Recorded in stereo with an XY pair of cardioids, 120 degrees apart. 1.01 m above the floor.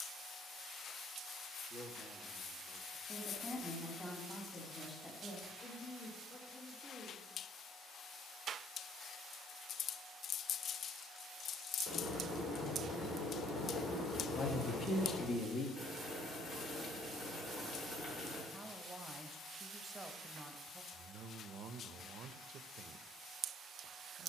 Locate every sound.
1.7 s a man speaking: 40° left, 1.5 m
3.1 s a woman speaking: 20° left, 4 m
5.6 s a woman speaking: 50° left, 2 m
11.9 s boiling: 55° left, 3 m
14.3 s a man speaking: 45° left, 1.4 m
15.8 s boiling: 50° left, 4.5 m
18.5 s a woman speaking: 20° right, 0.9 m
20.9 s a man speaking: 60° right, 0.5 m